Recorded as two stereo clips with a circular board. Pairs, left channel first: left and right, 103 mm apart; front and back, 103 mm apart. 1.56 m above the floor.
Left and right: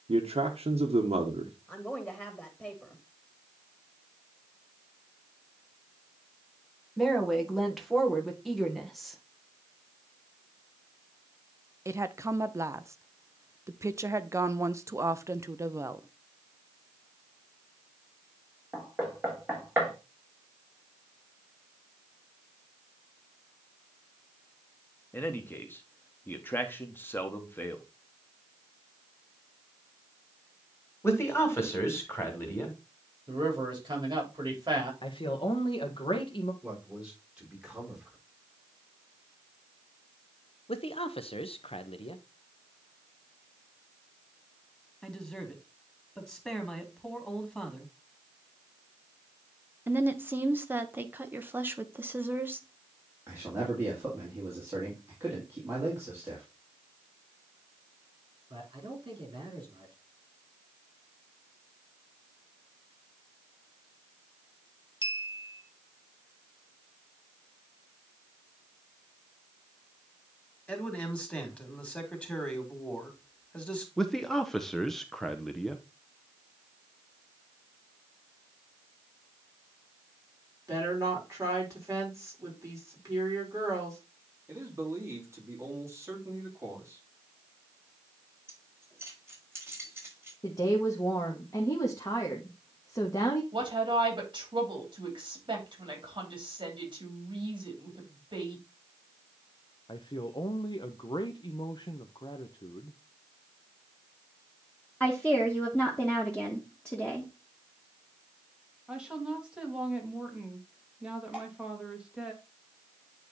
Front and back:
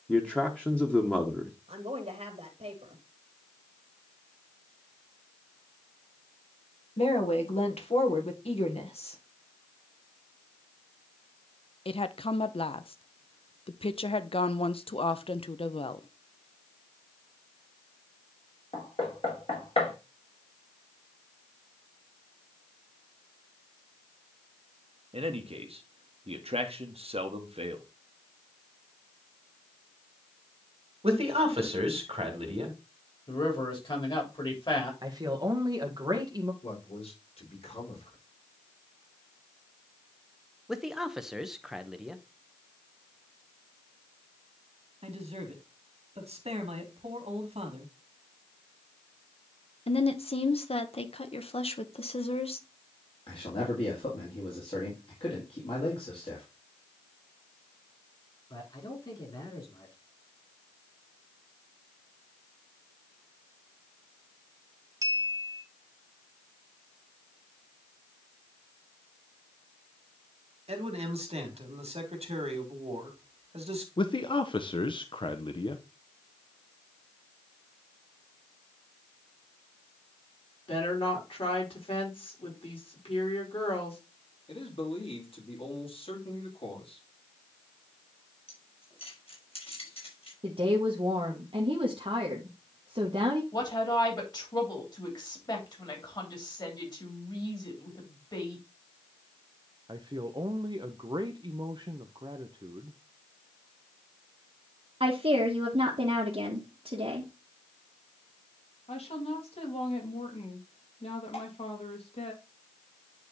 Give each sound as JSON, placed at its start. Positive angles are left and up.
{"t": 0.1, "sound": "a man speaking", "azimuth_deg": -80, "distance_m": 0.9}
{"t": 1.7, "sound": "a woman speaking", "azimuth_deg": 165, "distance_m": 2.0}
{"t": 7.0, "sound": "a woman speaking", "azimuth_deg": 0, "distance_m": 1.7}
{"t": 11.8, "sound": "a woman speaking", "azimuth_deg": -25, "distance_m": 0.6}
{"t": 18.7, "sound": "knocking", "azimuth_deg": -20, "distance_m": 3.0}
{"t": 25.1, "sound": "a man speaking", "azimuth_deg": 160, "distance_m": 1.2}
{"t": 31.0, "sound": "a man speaking", "azimuth_deg": 155, "distance_m": 2.5}
{"t": 33.3, "sound": "a man speaking", "azimuth_deg": -40, "distance_m": 3.5}
{"t": 35.0, "sound": "a man speaking", "azimuth_deg": 125, "distance_m": 1.6}
{"t": 36.6, "sound": "a man speaking", "azimuth_deg": -10, "distance_m": 3.5}
{"t": 40.7, "sound": "a man speaking", "azimuth_deg": 95, "distance_m": 0.9}
{"t": 45.0, "sound": "a man speaking", "azimuth_deg": 170, "distance_m": 2.0}
{"t": 49.9, "sound": "a woman speaking", "azimuth_deg": -20, "distance_m": 1.0}
{"t": 53.3, "sound": "a man speaking", "azimuth_deg": -25, "distance_m": 2.5}
{"t": 58.5, "sound": "a man speaking", "azimuth_deg": -50, "distance_m": 4.0}
{"t": 65.0, "sound": "a clink", "azimuth_deg": 125, "distance_m": 1.1}
{"t": 70.7, "sound": "a man speaking", "azimuth_deg": 170, "distance_m": 2.0}
{"t": 74.0, "sound": "a man speaking", "azimuth_deg": 5, "distance_m": 0.7}
{"t": 80.7, "sound": "a woman speaking", "azimuth_deg": -30, "distance_m": 4.0}
{"t": 84.5, "sound": "a man speaking", "azimuth_deg": -25, "distance_m": 3.0}
{"t": 88.5, "sound": "keys jangling", "azimuth_deg": -20, "distance_m": 4.5}
{"t": 90.4, "sound": "a woman speaking", "azimuth_deg": 150, "distance_m": 1.2}
{"t": 93.5, "sound": "a woman speaking", "azimuth_deg": -45, "distance_m": 3.0}
{"t": 99.9, "sound": "a man speaking", "azimuth_deg": 135, "distance_m": 0.6}
{"t": 105.0, "sound": "a woman speaking", "azimuth_deg": 170, "distance_m": 1.3}
{"t": 108.9, "sound": "a woman speaking", "azimuth_deg": -10, "distance_m": 2.5}
{"t": 111.3, "sound": "dripping", "azimuth_deg": -10, "distance_m": 3.5}